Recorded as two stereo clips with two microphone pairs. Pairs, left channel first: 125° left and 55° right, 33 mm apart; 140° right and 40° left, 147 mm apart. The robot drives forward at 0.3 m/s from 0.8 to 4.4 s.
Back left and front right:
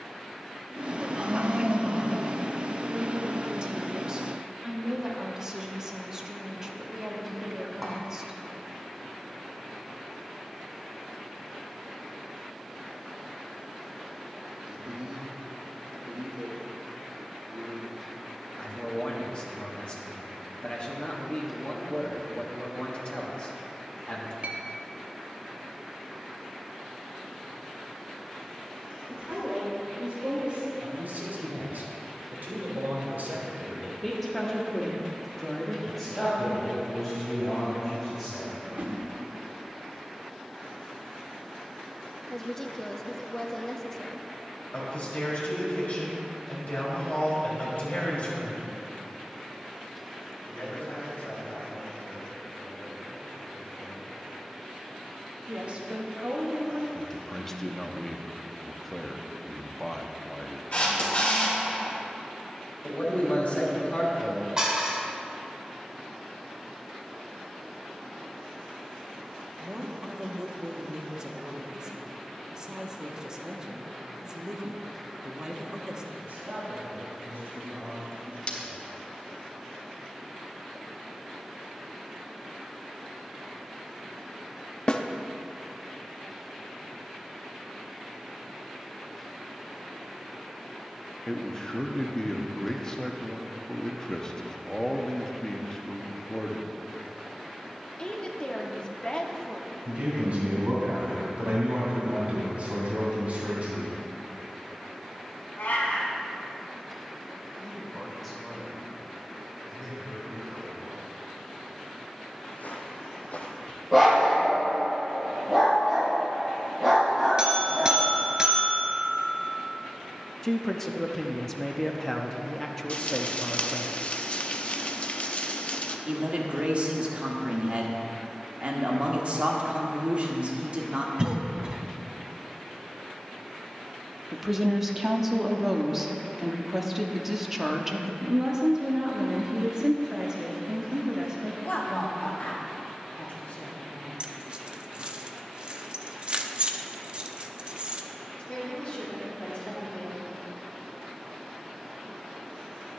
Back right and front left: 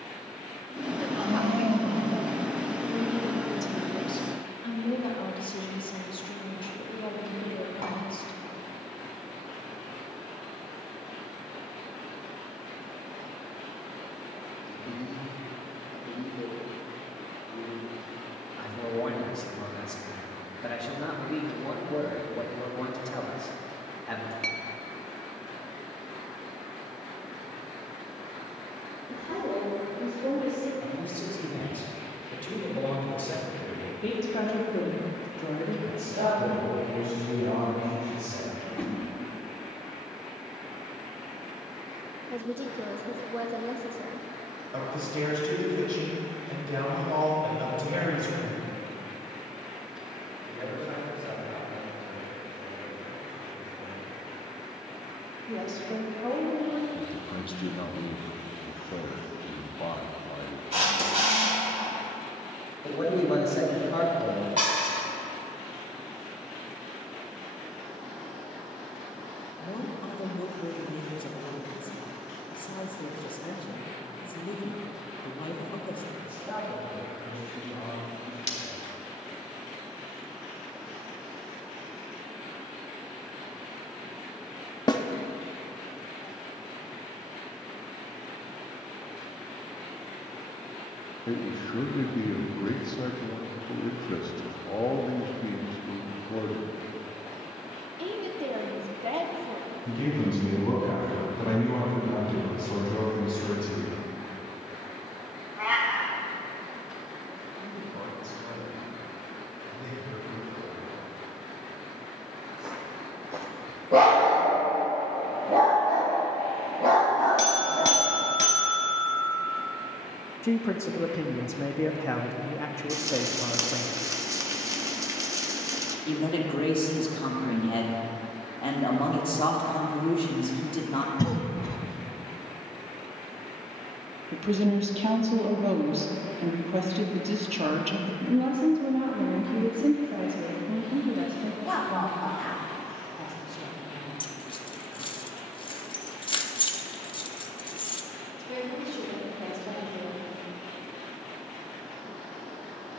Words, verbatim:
Yes, I know the artist is misunderstood. We are being real honest. I forewarned you somewhere last week that I shall not read one word of what you are going to tell us. Haven't I? And you still keep asking. The two belong to a separate period. It's tragically good. Scaffolding pushes beyond what you should say. As ridiculous as it was unnecessary. Up the stairs to the kitchen, and down the hall and up to Harry's room. The other factors I've got no further control over. Yes, but how are you going? If the prince did not leave with Claire, it implied why. But what do we want a second car for? One other noteworthy reference of competency, besides the extra sanction, is Livy, the wife of Augustus. Scaffolding pushes beyond what you should say. It would surely be of great psychological interest if all these beams were recorded. And if they are used bad for it. He gave them to me to look after, but I knew I could not do it, so I drove them straight to you. Even Bart and Scarlet, and they heard from the corridor. Two principal opinions may be upheld in the actual state of our acquaintance. He let it grace his conquering head, and among its soft convolutions he did not... The prisoner's counsel arose and requested the discharge of the... Lessons were not learned. He would sympathize with and comfort us, but... Well, well, well, now. There really should have been everything.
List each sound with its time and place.
0.9 s a blender: 5° right, 1.3 m; by 2.4 s 10° right, 0.9 m
2.8 s a woman speaking: 65° right, 0.9 m; by 8.4 s 115° right, 0.9 m
7.8 s a clink: 45° left, 1.9 m
14.7 s a man speaking: 100° right, 1.2 m
18.6 s a man speaking: 140° left, 1.2 m
24.4 s a clink: 55° right, 0.7 m
29.1 s a woman speaking: 10° right, 2 m
30.8 s a man speaking: 65° right, 2.5 m
34.0 s a woman speaking: 155° right, 1.4 m
35.9 s a man speaking: 40° left, 3 m
38.6 s a whoosh: 60° right, 1.4 m
42.3 s a woman speaking: 80° left, 0.7 m
44.7 s a man speaking: 90° left, 4 m
50.4 s a man speaking: 120° left, 2.5 m
55.5 s a woman speaking: 15° right, 1.9 m
57.0 s a man speaking: 160° right, 0.7 m
60.7 s a camera shutter: 80° left, 3 m
62.8 s a man speaking: 155° left, 3 m
64.6 s dishes clattering: 15° left, 1.8 m
69.6 s a woman speaking: 110° right, 0.9 m
76.2 s a man speaking: 40° right, 3.5 m
78.5 s breaking glass: straight behind, 1.8 m
84.9 s a snare drum: 170° left, 0.5 m
91.3 s a man speaking: 175° right, 0.8 m
98.0 s a woman speaking: 75° left, 1.0 m
99.8 s a man speaking: 80° right, 2.5 m
105.6 s a cat meowing: 115° left, 1.9 m
107.6 s a man speaking: 40° left, 3 m
112.4 s footsteps: 125° left, 1.5 m; by 113.8 s 90° left, 1.1 m
113.9 s a dog barking: 40° left, 4 m
117.4 s a buzzer: 10° left, 1.5 m
120.4 s a man speaking: straight behind, 0.6 m
122.9 s frying: 100° left, 0.6 m
126.1 s a man speaking: 95° right, 1.3 m
131.2 s a cough: 95° right, 0.6 m
134.3 s a woman speaking: 30° left, 0.9 m
138.2 s a woman speaking: 5° left, 0.7 m
141.6 s a woman speaking: 130° left, 2 m
144.2 s keys jangling: 95° right, 0.5 m
148.4 s a woman speaking: 80° left, 3.5 m